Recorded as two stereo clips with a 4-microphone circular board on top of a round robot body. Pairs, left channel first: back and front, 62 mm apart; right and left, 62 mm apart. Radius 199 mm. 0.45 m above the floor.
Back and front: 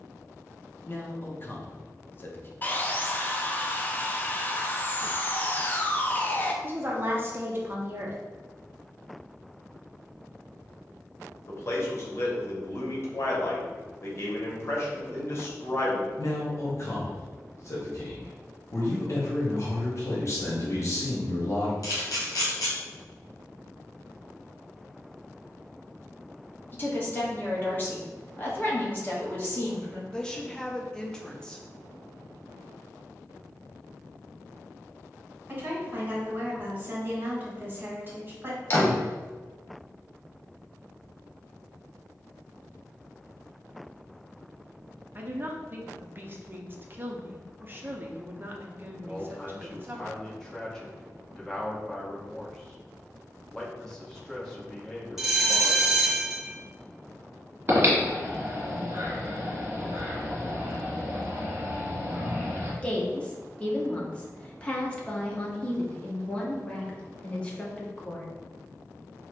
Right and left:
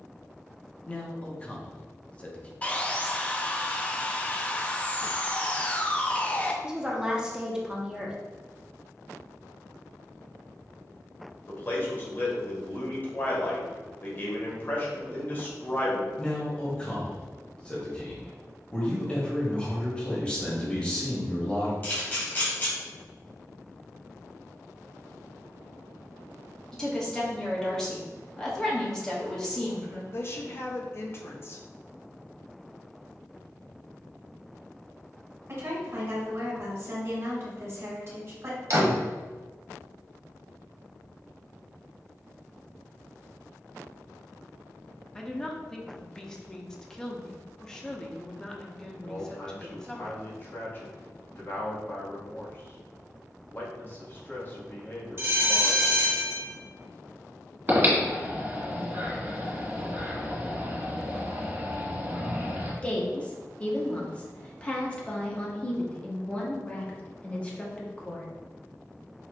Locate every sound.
0.9 s a man speaking: 150° right, 0.9 m
2.6 s sawing: 145° right, 0.7 m
6.6 s a woman speaking: 20° left, 0.8 m
11.5 s a man speaking: 140° right, 1.2 m
16.2 s a man speaking: 160° right, 1.1 m
21.8 s a camera shutter: 150° right, 1.1 m
26.7 s a woman speaking: 165° right, 1.5 m
30.1 s a woman speaking: 105° right, 0.9 m
35.5 s a woman speaking: 50° left, 1.6 m
38.7 s a door slam: 130° left, 1.0 m
45.1 s a woman speaking: 20° right, 0.8 m
49.0 s a man speaking: 100° right, 1.2 m
55.2 s a bell: 85° left, 1.4 m
57.7 s breathing: 40° left, 1.9 m
62.8 s a woman speaking: 135° right, 1.0 m